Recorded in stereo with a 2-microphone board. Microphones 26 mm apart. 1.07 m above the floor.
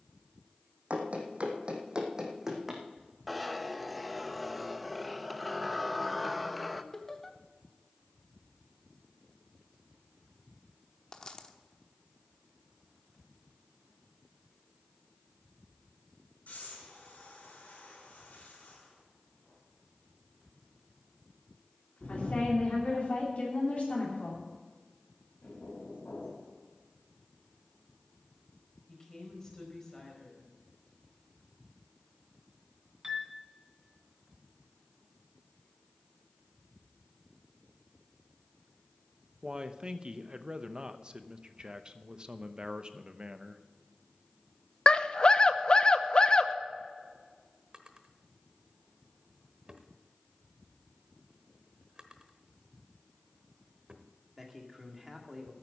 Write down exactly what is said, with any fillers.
I'm saying the hunger to fight, give them their stomach full. He came and stood beside her. Why, thank ye, I'd rather not, said Mister Jackson with some embarrassment of manner. Becky crooned happily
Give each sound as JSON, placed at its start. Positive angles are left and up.
{"t": 0.9, "sound": "running footsteps", "side_deg": -65, "distance_m": 2.0}
{"t": 3.3, "sound": "a zipper", "side_deg": 0, "distance_m": 0.6}
{"t": 6.9, "sound": "laughter", "side_deg": 20, "distance_m": 0.8}
{"t": 11.1, "sound": "a dropped coin", "side_deg": 30, "distance_m": 0.9}
{"t": 16.5, "sound": "breathing", "side_deg": 75, "distance_m": 5.5}
{"t": 22.1, "sound": "a woman speaking", "side_deg": 65, "distance_m": 3.5}
{"t": 25.4, "sound": "knocking", "side_deg": 80, "distance_m": 5.0}
{"t": 28.9, "sound": "a woman speaking", "side_deg": 20, "distance_m": 4.5}
{"t": 33.0, "sound": "a piano", "side_deg": -15, "distance_m": 2.0}
{"t": 39.4, "sound": "a man speaking", "side_deg": -35, "distance_m": 0.7}
{"t": 44.9, "sound": "a scream", "side_deg": 40, "distance_m": 0.8}
{"t": 47.7, "sound": "a drawer", "side_deg": -35, "distance_m": 1.0}
{"t": 54.4, "sound": "a man speaking", "side_deg": -10, "distance_m": 2.0}